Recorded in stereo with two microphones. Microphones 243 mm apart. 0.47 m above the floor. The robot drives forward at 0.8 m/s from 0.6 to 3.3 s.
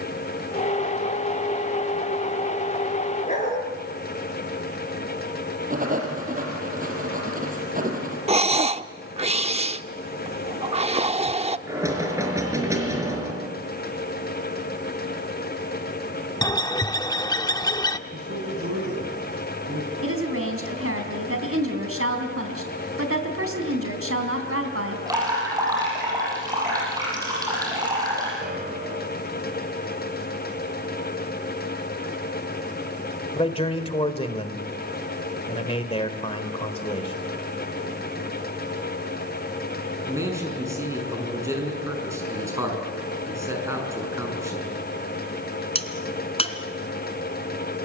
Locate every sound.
3.2 s a dog barking: 30° left (ahead or behind), 3 m
5.7 s writing: 35° right (ahead or behind), 4.5 m
8.3 s breathing: 25° right (ahead or behind), 0.5 m
11.7 s knocking: 10° right (ahead or behind), 4.5 m
16.4 s a bird: 15° left (ahead or behind), 0.8 m
18.1 s a man speaking: 75° right (ahead or behind), 4.5 m
20.0 s a woman speaking: 70° right (ahead or behind), 4 m
25.1 s dripping: 15° right (ahead or behind), 10 m
28.4 s a piano: 40° right (ahead or behind), 1.6 m
33.3 s a man speaking: 25° left (ahead or behind), 2 m
40.1 s a man speaking: 10° right (ahead or behind), 6.5 m
45.8 s a crack: 25° left (ahead or behind), 1.8 m